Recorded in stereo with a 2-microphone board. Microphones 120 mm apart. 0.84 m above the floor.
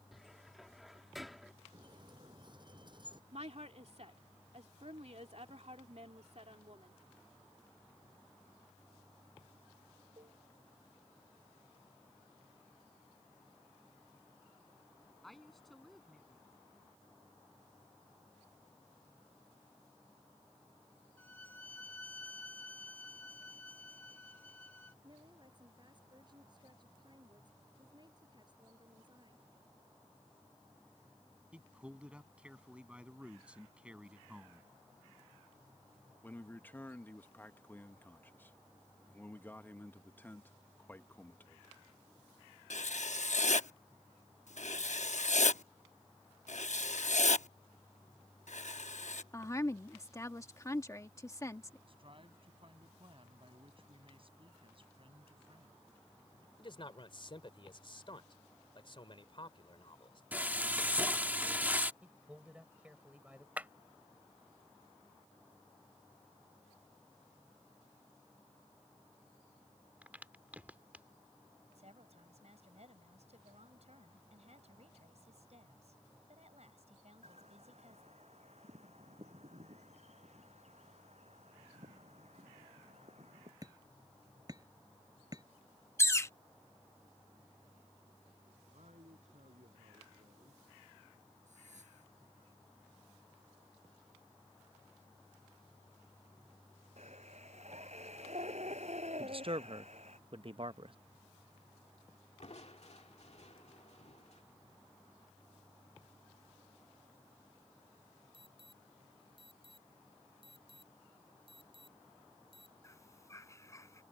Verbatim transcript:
My heart is set, as firmly as ever heart of man was set on woman. I used to live near you. Mary, like some vast urgent stretch of pine woods, was made to catch the lumberman's eye. He pulled it up carefully by the roots and carried it home. When we returned, he was practically unconscious. When we got him into the tent, quite comatose. A harmony established contrary to sense. Strive to find a plan by which we may speak as friend to friend. It does not run sympathy as a stunt, like so many popular novels. He pulled it up carefully by the... Several times Master Meadowmouse took the wrong turn and had to retrace his steps, but at last he found his busy cousin. Disturb her would be barbarous.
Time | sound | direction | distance
0.1 | a cupboard door | centre (ahead or behind) | ?
1.7 | a squeak | 40° right (ahead or behind) | ?
3.3 | a woman speaking | 60° right (ahead or behind) | ?
10.2 | a cowbell | 65° right (ahead or behind) | ?
15.2 | a woman speaking | centre (ahead or behind) | ?
21.2 | a violin | 15° left (ahead or behind) | ?
25.0 | a woman speaking | 40° right (ahead or behind) | ?
31.5 | a man speaking | 10° right (ahead or behind) | ?
36.2 | a man speaking | 15° left (ahead or behind) | ?
42.7 | writing | 75° left (ahead or behind) | ?
49.3 | a woman speaking | 25° left (ahead or behind) | ?
51.9 | a man speaking | 50° right (ahead or behind) | ?
56.6 | a man speaking | 45° left (ahead or behind) | ?
60.3 | frying | 15° right (ahead or behind) | ?
62.0 | a man speaking | 10° right (ahead or behind) | ?
63.6 | a clap | 10° right (ahead or behind) | ?
70.0 | a crack | 15° right (ahead or behind) | ?
71.8 | a woman speaking | 65° right (ahead or behind) | ?
77.2 | a bird | 65° right (ahead or behind) | ?
83.6 | hammering | 30° right (ahead or behind) | ?
86.0 | a bird | 25° left (ahead or behind) | ?
88.7 | a man speaking | 80° right | ?
91.5 | a whoosh | 80° right | ?
97.0 | breathing | 70° right (ahead or behind) | ?
99.2 | a man speaking | 50° right (ahead or behind) | ?
102.4 | crushing | 60° left (ahead or behind) | ?
108.3 | an alarm | 45° right (ahead or behind) | ?
112.8 | a bird | 25° left (ahead or behind) | ?